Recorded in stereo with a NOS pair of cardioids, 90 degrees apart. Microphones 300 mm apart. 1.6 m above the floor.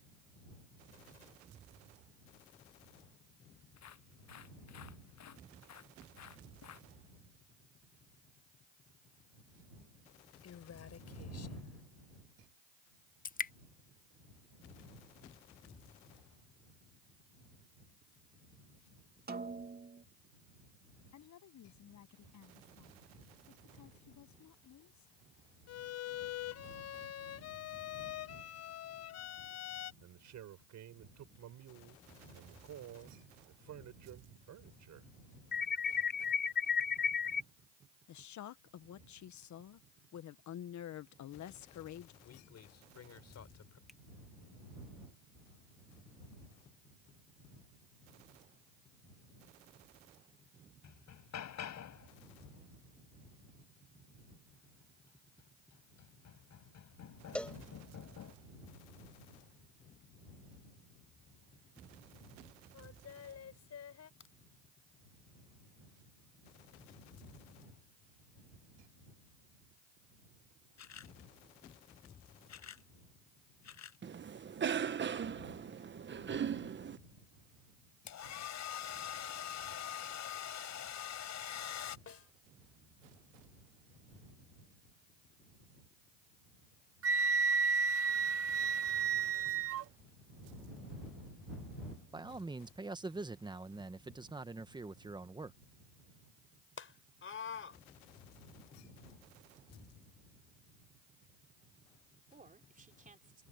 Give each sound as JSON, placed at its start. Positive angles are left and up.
{"t": 3.8, "sound": "footsteps", "azimuth_deg": 65}
{"t": 10.4, "sound": "a woman speaking", "azimuth_deg": 55}
{"t": 13.2, "sound": "dripping", "azimuth_deg": 30}
{"t": 19.3, "sound": "a snare drum", "azimuth_deg": -30}
{"t": 21.1, "sound": "a woman speaking", "azimuth_deg": 70}
{"t": 25.7, "sound": "a violin", "azimuth_deg": 55}
{"t": 30.0, "sound": "a man speaking", "azimuth_deg": -70}
{"t": 35.5, "sound": "an alarm", "azimuth_deg": 35}
{"t": 38.1, "sound": "a woman speaking", "azimuth_deg": 70}
{"t": 42.2, "sound": "a man speaking", "azimuth_deg": 60}
{"t": 43.9, "sound": "a finger snap", "azimuth_deg": 0}
{"t": 50.8, "sound": "hammering", "azimuth_deg": 65}
{"t": 57.4, "sound": "a cowbell", "azimuth_deg": 5}
{"t": 62.7, "sound": "singing", "azimuth_deg": 60}
{"t": 64.2, "sound": "a crack", "azimuth_deg": 45}
{"t": 70.8, "sound": "a camera shutter", "azimuth_deg": 65}
{"t": 74.0, "sound": "a cough", "azimuth_deg": -40}
{"t": 78.1, "sound": "a hair dryer", "azimuth_deg": 65}
{"t": 82.1, "sound": "a snare drum", "azimuth_deg": 50}
{"t": 87.0, "sound": "a flute", "azimuth_deg": -50}
{"t": 92.1, "sound": "a man speaking", "azimuth_deg": -15}
{"t": 96.8, "sound": "a scream", "azimuth_deg": 45}
{"t": 102.3, "sound": "a woman speaking", "azimuth_deg": -25}